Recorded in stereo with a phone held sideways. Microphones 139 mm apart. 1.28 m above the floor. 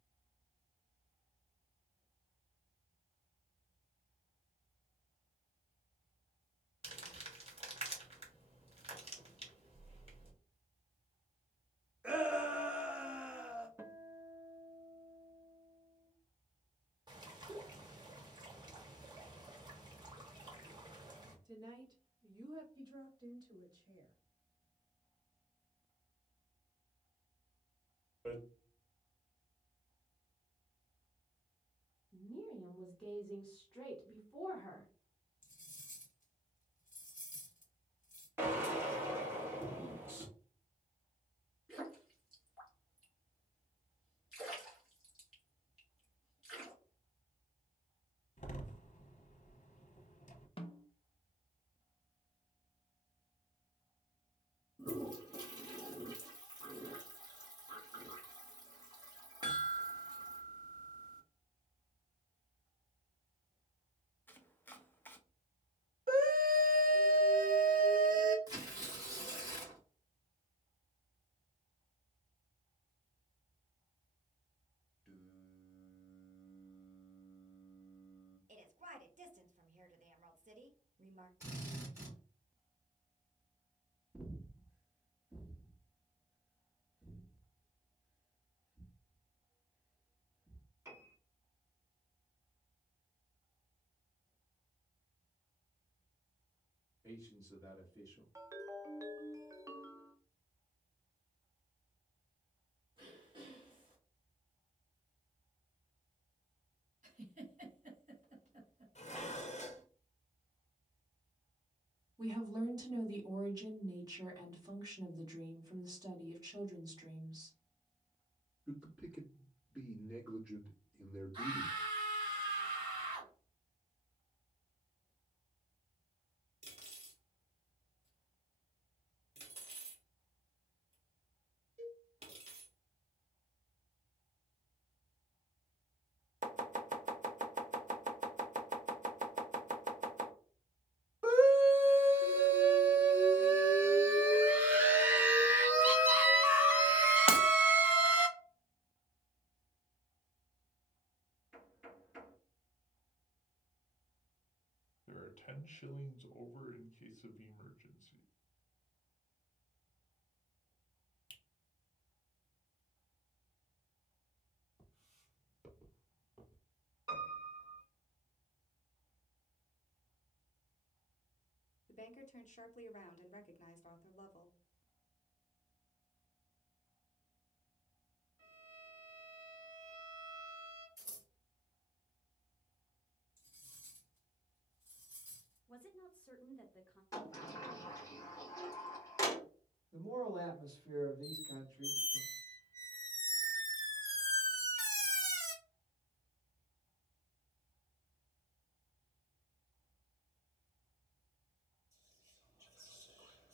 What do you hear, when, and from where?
6.8 s crumpling: 45° right (ahead or behind), 1.3 m
12.0 s a shout: 5° right (ahead or behind), 1.1 m
13.8 s a guitar: 15° right (ahead or behind), 0.5 m
17.1 s a bird: 30° right (ahead or behind), 1.2 m
21.4 s a woman speaking: 30° right (ahead or behind), 1.2 m
22.8 s a woman speaking: 30° right (ahead or behind), 1.7 m
28.2 s hammering: 5° left (ahead or behind), 1.4 m
32.1 s a woman speaking: 5° left (ahead or behind), 1.0 m
35.4 s cutlery clinking: 70° left (ahead or behind), 0.9 m
38.4 s a drill: 15° right (ahead or behind), 1.2 m
41.7 s a splash: 5° right (ahead or behind), 2.5 m
48.4 s a door slam: 60° left (ahead or behind), 0.7 m
50.6 s a snare drum: 40° left (ahead or behind), 0.5 m
54.8 s a toilet flushing: 25° right (ahead or behind), 1.3 m
59.4 s a chime: 30° right (ahead or behind), 1.3 m
64.3 s chopping: 15° left (ahead or behind), 0.5 m
66.1 s a scream: 85° right, 0.8 m
68.5 s tearing paper: 25° right (ahead or behind), 2.5 m
75.0 s singing: 5° left (ahead or behind), 1.0 m
78.5 s a woman speaking: 60° right (ahead or behind), 0.9 m
81.4 s a drill: 20° right (ahead or behind), 2 m
84.1 s breathing: 5° right (ahead or behind), 1.0 m
90.8 s a piano: 20° right (ahead or behind), 1.9 m
97.0 s a man speaking: 20° right (ahead or behind), 1.7 m
98.3 s a ringtone: 20° right (ahead or behind), 0.6 m
103.0 s throat clearing: 35° right (ahead or behind), 1.4 m
107.0 s a giggle: 60° right (ahead or behind), 1.2 m
109.0 s dishes clattering: 55° left (ahead or behind), 0.8 m
112.2 s a woman speaking: 25° right (ahead or behind), 1.6 m
118.7 s a man speaking: 5° right (ahead or behind), 2.5 m
121.3 s a scream: 35° right (ahead or behind), 1.7 m
126.6 s cutlery clinking: 50° right (ahead or behind), 1.4 m
131.8 s a cowbell: 55° right (ahead or behind), 1.1 m
136.4 s chopping: 65° right (ahead or behind), 0.7 m
141.2 s a scream: 15° right (ahead or behind), 0.9 m
147.3 s breaking glass: 45° left (ahead or behind), 0.7 m
151.5 s knocking: 5° right (ahead or behind), 2.5 m
155.1 s a man speaking: 60° left (ahead or behind), 0.7 m
161.3 s a finger snap: 35° left (ahead or behind), 0.6 m
164.8 s footsteps: 5° left (ahead or behind), 1.3 m; by 166.6 s 15° right (ahead or behind), 1.4 m
167.1 s a piano: 30° right (ahead or behind), 2.5 m
171.9 s a woman speaking: 60° left (ahead or behind), 0.7 m
178.4 s a violin: 20° right (ahead or behind), 2.5 m
181.0 s scissors: 25° right (ahead or behind), 1.8 m
183.4 s cutlery clinking: 15° right (ahead or behind), 2 m
185.7 s a woman speaking: 10° left (ahead or behind), 0.9 m
187.1 s a sliding door: 25° left (ahead or behind), 0.8 m
189.9 s a man speaking: 30° right (ahead or behind), 2 m
191.2 s a squeak: 25° left (ahead or behind), 1.1 m
201.9 s whispering: 20° right (ahead or behind), 2.0 m